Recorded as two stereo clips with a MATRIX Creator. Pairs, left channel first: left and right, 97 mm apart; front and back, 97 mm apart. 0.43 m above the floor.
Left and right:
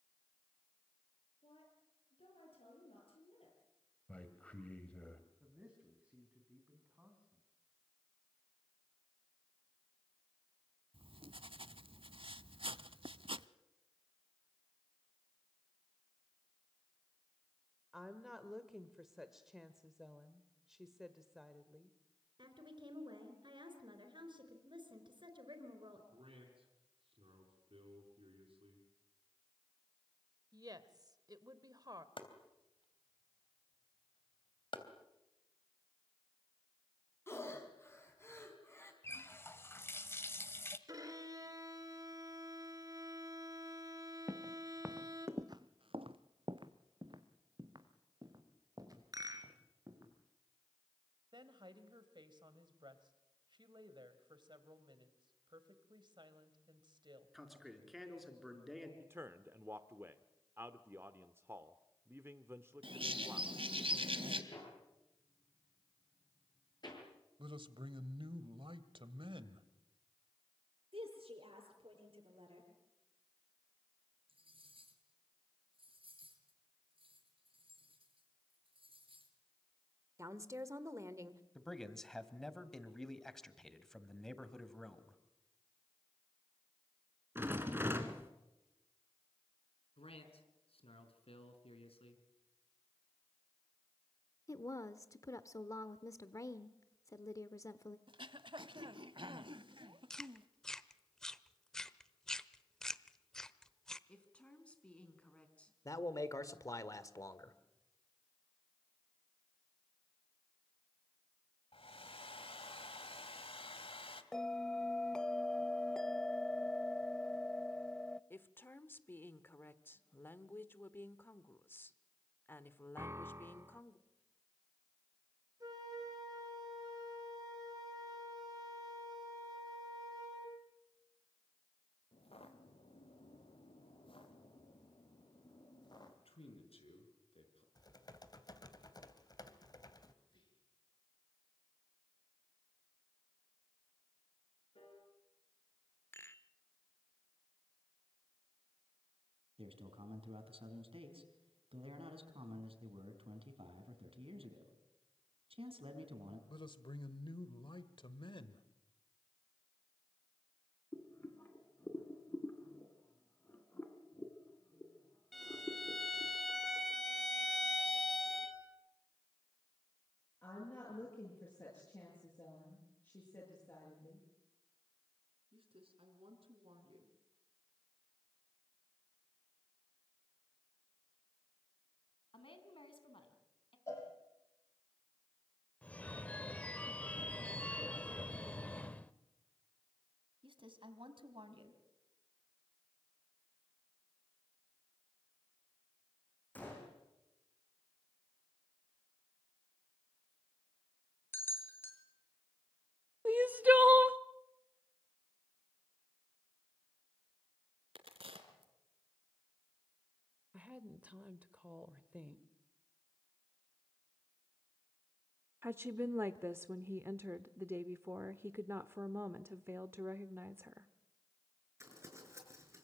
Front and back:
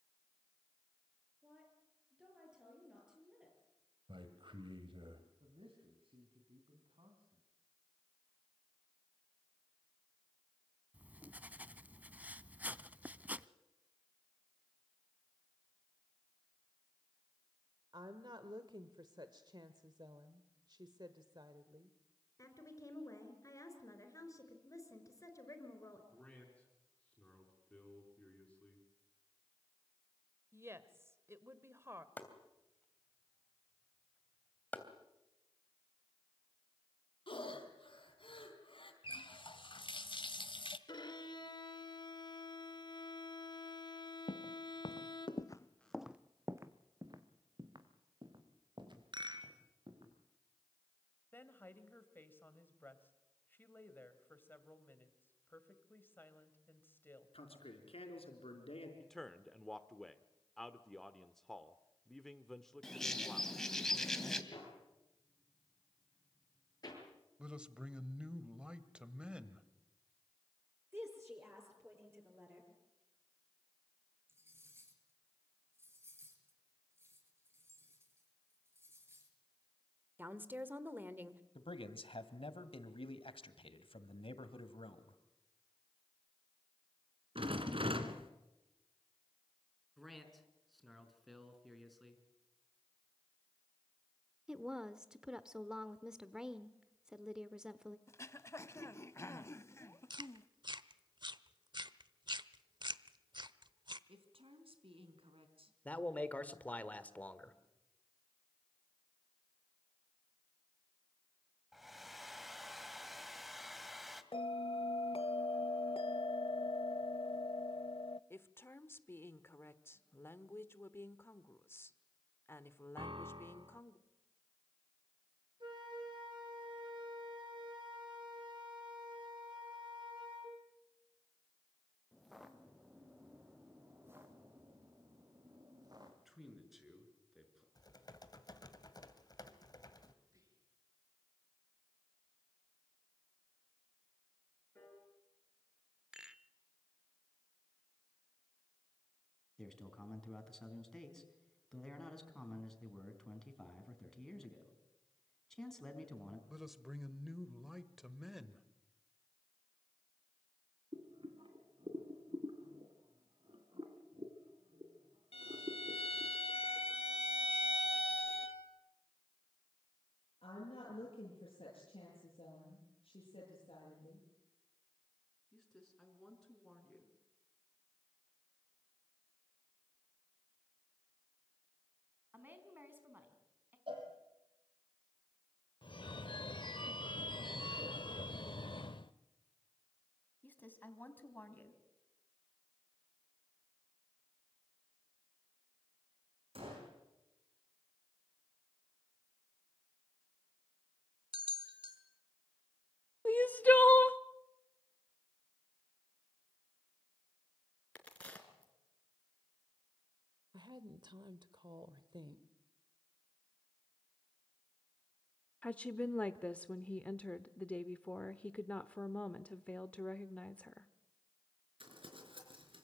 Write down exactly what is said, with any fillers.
Like create a The mystery seemed to deepen constantly. I'm not looking for such chances, Owen, she said decidedly. After we came away, I asked Mother how she could listen to such a rigmarole. Rant, snarled Phil furiously. Yes, it would be hard. Then, hiding her face on his breast, she lay there for several minutes, perfectly silent and still. Consecrated candles had burned day and... He turned and walked away, out of the audience hall, leaving von Schlicken's flowers. Let us bring a new light to men. This, she asked, pointing to the letter. Downstairs on the landing, the brigands have never been really extricated from the neighborhood of Rome. Grant, snarled Phil furiously. It was, to put up so long with Mister Vrain, said Lydia resentfully. If terms be incorrect... That will make our supply last longer. If terms be incorrect, language will be incongruous. And if language be incongruous... Between the two, they put... They're still common throughout the southern states, though they are not as common as they were twenty-five or thirty years ago. Chance led me to want to... Let us bring a new light to men. I'm not looking for such chances, Ellen, she said decidedly. Eustace, I want to warn you. A man who marries for money. Eustace, I want to warn you. Please don't! I hadn't time to call or think. Had she been like this when he entered the day before, he could not for a moment have failed to recognize her.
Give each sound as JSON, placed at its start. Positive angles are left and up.
{"t": 1.4, "sound": "a woman speaking", "azimuth_deg": 105, "distance_m": 10.0}
{"t": 4.1, "sound": "a man speaking", "azimuth_deg": 165, "distance_m": 2.5}
{"t": 5.4, "sound": "a man speaking", "azimuth_deg": -165, "distance_m": 4.0}
{"t": 10.9, "sound": "writing", "azimuth_deg": -105, "distance_m": 0.6}
{"t": 17.9, "sound": "a woman speaking", "azimuth_deg": -175, "distance_m": 1.5}
{"t": 22.4, "sound": "a woman speaking", "azimuth_deg": -55, "distance_m": 5.0}
{"t": 26.1, "sound": "a man speaking", "azimuth_deg": -80, "distance_m": 6.0}
{"t": 30.5, "sound": "a woman speaking", "azimuth_deg": -125, "distance_m": 1.6}
{"t": 32.2, "sound": "chopping", "azimuth_deg": 75, "distance_m": 3.0}
{"t": 37.3, "sound": "breathing", "azimuth_deg": 25, "distance_m": 4.5}
{"t": 39.0, "sound": "a running tap", "azimuth_deg": 25, "distance_m": 1.5}
{"t": 40.9, "sound": "a violin", "azimuth_deg": -40, "distance_m": 2.5}
{"t": 44.3, "sound": "footsteps", "azimuth_deg": 5, "distance_m": 2.0}
{"t": 49.1, "sound": "a rattle", "azimuth_deg": -140, "distance_m": 3.0}
{"t": 51.3, "sound": "a woman speaking", "azimuth_deg": -65, "distance_m": 2.5}
{"t": 57.3, "sound": "a man speaking", "azimuth_deg": 0, "distance_m": 5.5}
{"t": 59.0, "sound": "a man speaking", "azimuth_deg": -80, "distance_m": 1.0}
{"t": 62.8, "sound": "a bird", "azimuth_deg": -85, "distance_m": 3.0}
{"t": 64.5, "sound": "hammering", "azimuth_deg": 50, "distance_m": 9.0}
{"t": 67.4, "sound": "a man speaking", "azimuth_deg": -100, "distance_m": 1.8}
{"t": 70.9, "sound": "a woman speaking", "azimuth_deg": -115, "distance_m": 10.0}
{"t": 74.3, "sound": "cutlery clinking", "azimuth_deg": -115, "distance_m": 5.5}
{"t": 80.2, "sound": "a woman speaking", "azimuth_deg": -125, "distance_m": 1.5}
{"t": 81.5, "sound": "a man speaking", "azimuth_deg": 5, "distance_m": 2.0}
{"t": 87.3, "sound": "a rattle", "azimuth_deg": -155, "distance_m": 2.5}
{"t": 90.0, "sound": "a man speaking", "azimuth_deg": 90, "distance_m": 4.5}
{"t": 94.5, "sound": "a woman speaking", "azimuth_deg": 105, "distance_m": 1.0}
{"t": 98.1, "sound": "throat clearing", "azimuth_deg": -60, "distance_m": 0.9}
{"t": 100.1, "sound": "chewing", "azimuth_deg": 170, "distance_m": 0.9}
{"t": 104.1, "sound": "a woman speaking", "azimuth_deg": 165, "distance_m": 4.0}
{"t": 105.8, "sound": "a man speaking", "azimuth_deg": 65, "distance_m": 1.7}
{"t": 111.7, "sound": "a hair dryer", "azimuth_deg": 95, "distance_m": 1.9}
{"t": 114.3, "sound": "a bell", "azimuth_deg": 5, "distance_m": 0.7}
{"t": 118.3, "sound": "a woman speaking", "azimuth_deg": 40, "distance_m": 1.3}
{"t": 123.0, "sound": "a piano", "azimuth_deg": -150, "distance_m": 1.3}
{"t": 125.6, "sound": "a flute", "azimuth_deg": -140, "distance_m": 7.0}
{"t": 132.1, "sound": "footsteps", "azimuth_deg": 90, "distance_m": 4.0}
{"t": 136.2, "sound": "a man speaking", "azimuth_deg": 95, "distance_m": 6.5}
{"t": 137.8, "sound": "typing on a keyboard", "azimuth_deg": 45, "distance_m": 2.0}
{"t": 140.2, "sound": "whispering", "azimuth_deg": 125, "distance_m": 7.0}
{"t": 144.8, "sound": "a piano", "azimuth_deg": 65, "distance_m": 8.0}
{"t": 146.1, "sound": "a rattle", "azimuth_deg": 110, "distance_m": 1.2}
{"t": 149.6, "sound": "a man speaking", "azimuth_deg": -85, "distance_m": 4.5}
{"t": 156.5, "sound": "a man speaking", "azimuth_deg": 95, "distance_m": 1.5}
{"t": 160.9, "sound": "boiling", "azimuth_deg": 155, "distance_m": 3.0}
{"t": 165.3, "sound": "a violin", "azimuth_deg": 0, "distance_m": 2.5}
{"t": 170.4, "sound": "a woman speaking", "azimuth_deg": 30, "distance_m": 9.5}
{"t": 175.5, "sound": "a woman speaking", "azimuth_deg": -85, "distance_m": 5.0}
{"t": 182.3, "sound": "a woman speaking", "azimuth_deg": 110, "distance_m": 4.0}
{"t": 183.9, "sound": "a cowbell", "azimuth_deg": 150, "distance_m": 7.0}
{"t": 185.8, "sound": "a phone ringing", "azimuth_deg": 15, "distance_m": 0.9}
{"t": 190.4, "sound": "a woman speaking", "azimuth_deg": -70, "distance_m": 3.0}
{"t": 196.6, "sound": "a gunshot", "azimuth_deg": 165, "distance_m": 8.5}
{"t": 201.3, "sound": "a bell", "azimuth_deg": 155, "distance_m": 4.5}
{"t": 203.2, "sound": "crying", "azimuth_deg": -45, "distance_m": 0.6}
{"t": 207.9, "sound": "a crack", "azimuth_deg": -75, "distance_m": 3.5}
{"t": 210.5, "sound": "a woman speaking", "azimuth_deg": -160, "distance_m": 1.2}
{"t": 215.6, "sound": "a woman speaking", "azimuth_deg": -60, "distance_m": 0.8}
{"t": 221.8, "sound": "crumpling", "azimuth_deg": -150, "distance_m": 5.0}